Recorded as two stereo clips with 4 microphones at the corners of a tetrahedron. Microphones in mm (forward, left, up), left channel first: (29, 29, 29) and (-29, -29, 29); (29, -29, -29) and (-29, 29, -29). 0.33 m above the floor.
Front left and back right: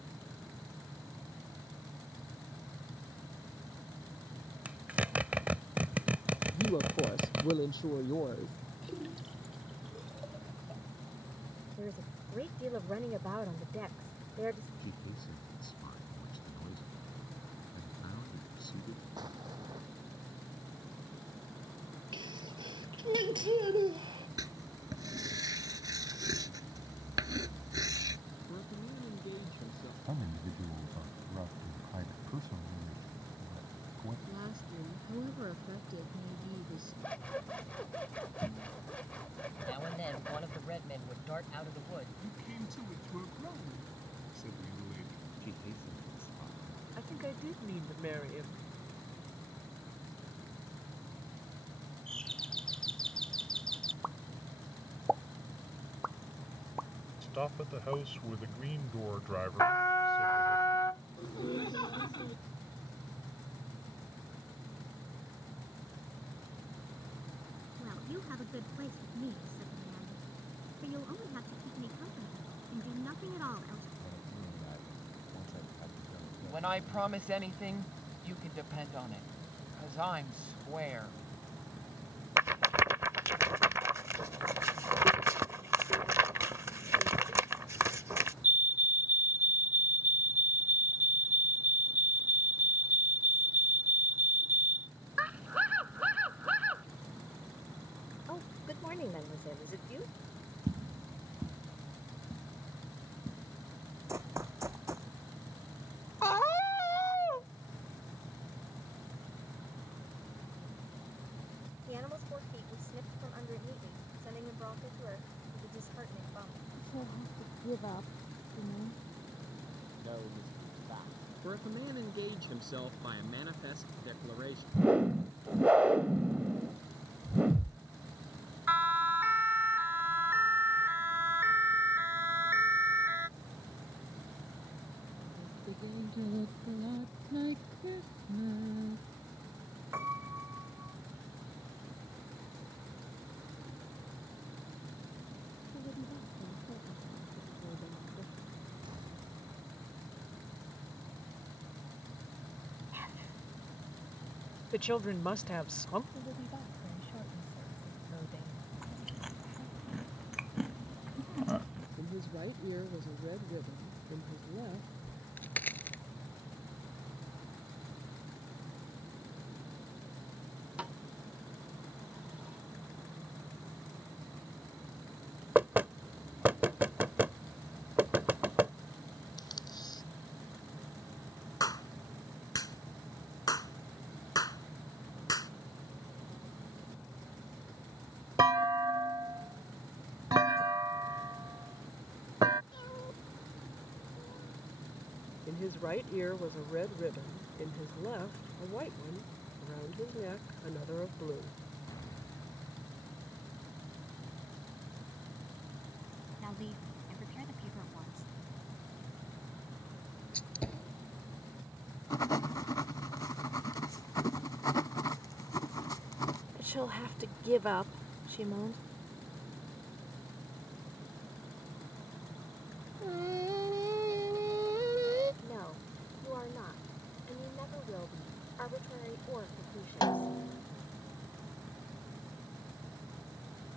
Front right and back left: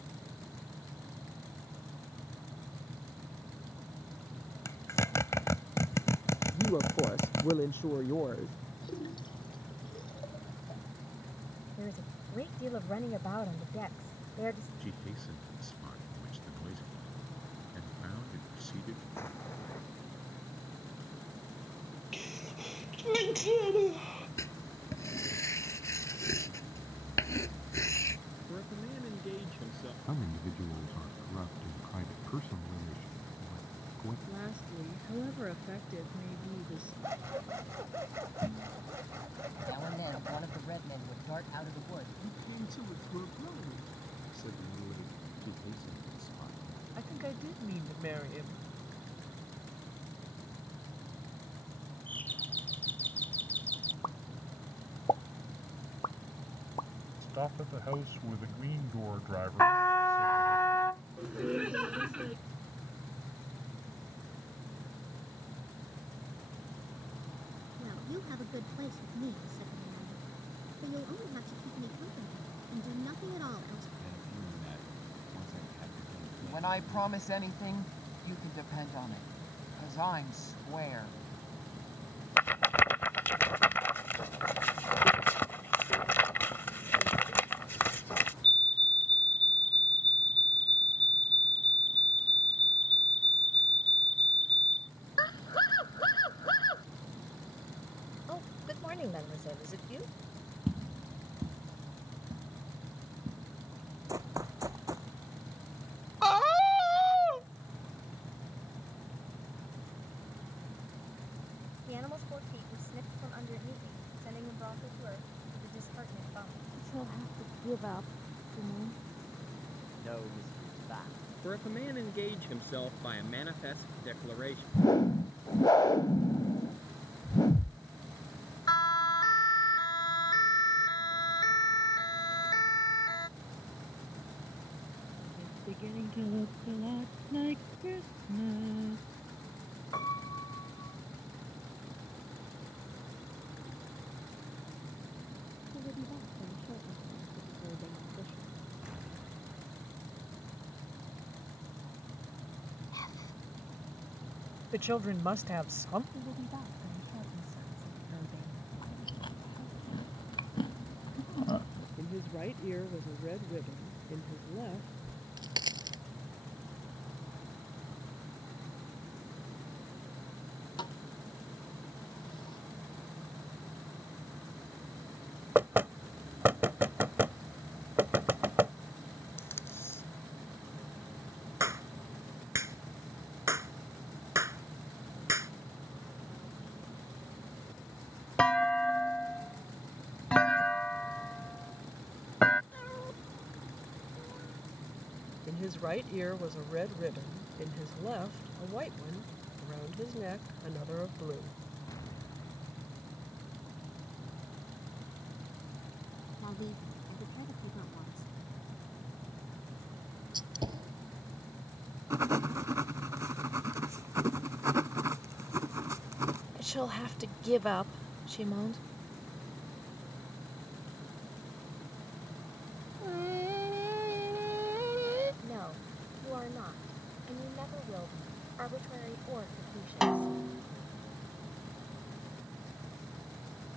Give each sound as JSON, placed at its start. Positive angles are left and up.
{"t": 4.7, "sound": "a zipper", "azimuth_deg": -70}
{"t": 6.5, "sound": "a woman speaking", "azimuth_deg": 15}
{"t": 8.8, "sound": "a splash", "azimuth_deg": -50}
{"t": 11.8, "sound": "a woman speaking", "azimuth_deg": -80}
{"t": 14.8, "sound": "a man speaking", "azimuth_deg": 40}
{"t": 19.2, "sound": "an explosion", "azimuth_deg": -105}
{"t": 22.1, "sound": "a sneeze", "azimuth_deg": -140}
{"t": 24.4, "sound": "writing", "azimuth_deg": -95}
{"t": 28.5, "sound": "a man speaking", "azimuth_deg": 40}
{"t": 30.0, "sound": "a man speaking", "azimuth_deg": -110}
{"t": 34.3, "sound": "a woman speaking", "azimuth_deg": -150}
{"t": 37.0, "sound": "scissors", "azimuth_deg": 110}
{"t": 39.6, "sound": "a man speaking", "azimuth_deg": -20}
{"t": 42.2, "sound": "a man speaking", "azimuth_deg": -50}
{"t": 45.4, "sound": "a man speaking", "azimuth_deg": -15}
{"t": 47.0, "sound": "a woman speaking", "azimuth_deg": 175}
{"t": 52.1, "sound": "a doorbell", "azimuth_deg": -20}
{"t": 54.0, "sound": "a pop", "azimuth_deg": -50}
{"t": 57.2, "sound": "a man speaking", "azimuth_deg": 140}
{"t": 59.6, "sound": "a trumpet", "azimuth_deg": 0}
{"t": 61.2, "sound": "laughter", "azimuth_deg": 60}
{"t": 67.8, "sound": "a woman speaking", "azimuth_deg": 165}
{"t": 74.0, "sound": "a man speaking", "azimuth_deg": 55}
{"t": 76.4, "sound": "a woman speaking", "azimuth_deg": -65}
{"t": 82.4, "sound": "a rattle", "azimuth_deg": -95}
{"t": 88.4, "sound": "a fire alarm", "azimuth_deg": -110}
{"t": 95.2, "sound": "a scream", "azimuth_deg": -65}
{"t": 98.3, "sound": "a woman speaking", "azimuth_deg": 25}
{"t": 100.7, "sound": "footsteps", "azimuth_deg": -135}
{"t": 104.1, "sound": "running footsteps", "azimuth_deg": 175}
{"t": 106.2, "sound": "a scream", "azimuth_deg": 50}
{"t": 111.9, "sound": "a woman speaking", "azimuth_deg": 180}
{"t": 116.7, "sound": "a woman speaking", "azimuth_deg": 40}
{"t": 120.0, "sound": "a man speaking", "azimuth_deg": -130}
{"t": 121.4, "sound": "a man speaking", "azimuth_deg": -110}
{"t": 124.7, "sound": "a whoosh", "azimuth_deg": -65}
{"t": 128.7, "sound": "a siren", "azimuth_deg": -70}
{"t": 135.4, "sound": "singing", "azimuth_deg": -160}
{"t": 139.9, "sound": "a piano", "azimuth_deg": -75}
{"t": 145.7, "sound": "a woman speaking", "azimuth_deg": 25}
{"t": 148.8, "sound": "an explosion", "azimuth_deg": -150}
{"t": 152.9, "sound": "whispering", "azimuth_deg": -75}
{"t": 154.7, "sound": "a woman speaking", "azimuth_deg": 115}
{"t": 156.1, "sound": "a woman speaking", "azimuth_deg": 105}
{"t": 158.7, "sound": "chewing", "azimuth_deg": -50}
{"t": 162.0, "sound": "a woman speaking", "azimuth_deg": -110}
{"t": 165.0, "sound": "a crack", "azimuth_deg": 115}
{"t": 170.8, "sound": "a thud", "azimuth_deg": -60}
{"t": 175.6, "sound": "knocking", "azimuth_deg": 175}
{"t": 179.4, "sound": "tape being pulled", "azimuth_deg": 15}
{"t": 181.6, "sound": "a clap", "azimuth_deg": 85}
{"t": 188.4, "sound": "a clunk", "azimuth_deg": -120}
{"t": 192.7, "sound": "a cat meowing", "azimuth_deg": 25}
{"t": 195.5, "sound": "a woman speaking", "azimuth_deg": 65}
{"t": 201.9, "sound": "an explosion", "azimuth_deg": 0}
{"t": 206.4, "sound": "a woman speaking", "azimuth_deg": -50}
{"t": 210.3, "sound": "a gunshot", "azimuth_deg": 120}
{"t": 212.1, "sound": "writing", "azimuth_deg": 85}
{"t": 216.6, "sound": "a woman speaking", "azimuth_deg": -145}
{"t": 223.0, "sound": "singing", "azimuth_deg": -175}
{"t": 225.4, "sound": "a woman speaking", "azimuth_deg": 85}
{"t": 230.0, "sound": "a snare drum", "azimuth_deg": 50}